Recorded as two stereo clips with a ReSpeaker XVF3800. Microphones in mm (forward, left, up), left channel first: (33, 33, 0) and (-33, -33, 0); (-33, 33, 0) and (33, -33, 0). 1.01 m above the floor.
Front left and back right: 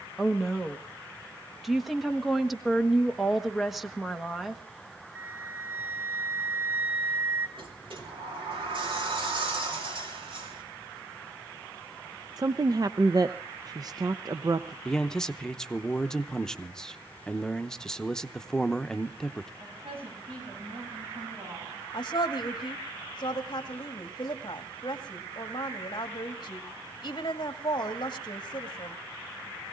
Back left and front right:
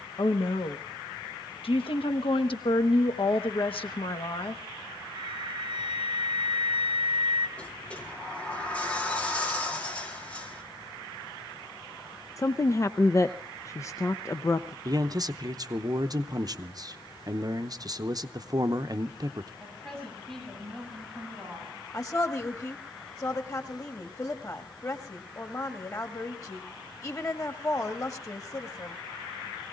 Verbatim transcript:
Oh no. Do you think I'm going to burn you all the rest of my life? Something happened that... She stopped abruptly. He anticipates rewards and punishments, and learns to solicit the former and deprecate. I saw the Uki, saw the Catalini, Philippi, Greci, Ormani, and Alberici, even in their fall illustrious citizen.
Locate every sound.
0.2 s a woman speaking: 140° left, 1.4 m
5.2 s a flute: 75° right, 4 m
7.6 s a sliding door: 150° right, 2.5 m
12.4 s a woman speaking: 170° right, 0.6 m
14.8 s a man speaking: 35° right, 0.8 m
19.6 s a woman speaking: 140° right, 8.5 m
21.9 s a woman speaking: 80° left, 1.9 m